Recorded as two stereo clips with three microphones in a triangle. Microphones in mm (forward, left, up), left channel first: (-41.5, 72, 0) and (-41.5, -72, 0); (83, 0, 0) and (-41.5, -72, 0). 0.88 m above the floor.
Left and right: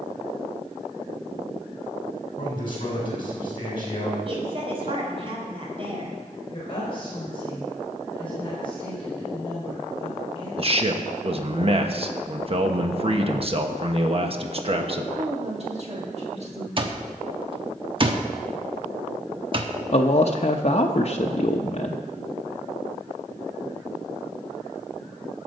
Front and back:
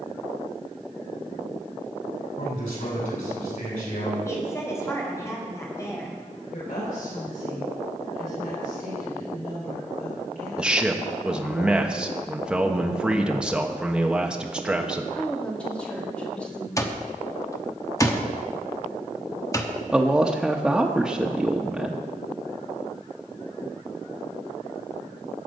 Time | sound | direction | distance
2.4 | a man speaking | 40° left | 5 m
4.2 | a woman speaking | 40° right | 3.5 m
6.5 | a woman speaking | 40° left | 4 m
10.6 | a man speaking | 70° right | 1.2 m
15.2 | a woman speaking | 50° right | 1.9 m
16.8 | an alarm clock | 40° right | 0.9 m
19.9 | a man speaking | 125° left | 0.7 m